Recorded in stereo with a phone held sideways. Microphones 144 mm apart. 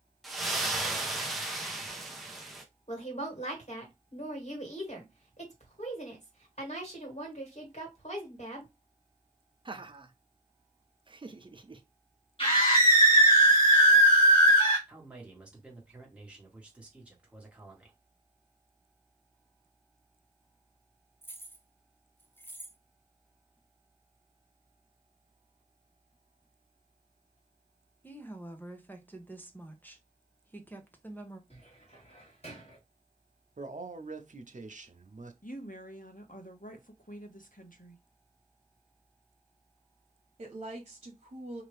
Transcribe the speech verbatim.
Well, he won't like that, nor you either. It's poisonous, and I shouldn't wonder if you'd got poisoned, Bab. Ha ha ha. How mighty must have been the parent nation of which this Egypt was a colony. He, however, effected this much. He kept the memory. For all refutation must... You, Mariana, are the rightful queen of this country. It likes to cool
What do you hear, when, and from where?
0.2 s a splash: centre (ahead or behind), 0.7 m
2.9 s a woman speaking: 55° left (ahead or behind), 1.8 m
9.7 s laughter: 35° right (ahead or behind), 0.6 m
12.4 s a scream: 40° left (ahead or behind), 0.6 m
14.9 s a man speaking: 10° right (ahead or behind), 1.2 m
21.2 s keys jangling: 15° left (ahead or behind), 0.5 m
28.0 s a woman speaking: 15° left (ahead or behind), 0.7 m
31.5 s a cupboard door: 45° left (ahead or behind), 1.2 m
33.6 s a man speaking: 60° right (ahead or behind), 0.6 m
35.4 s a woman speaking: 70° left (ahead or behind), 0.8 m
40.4 s a woman speaking: 65° right (ahead or behind), 0.8 m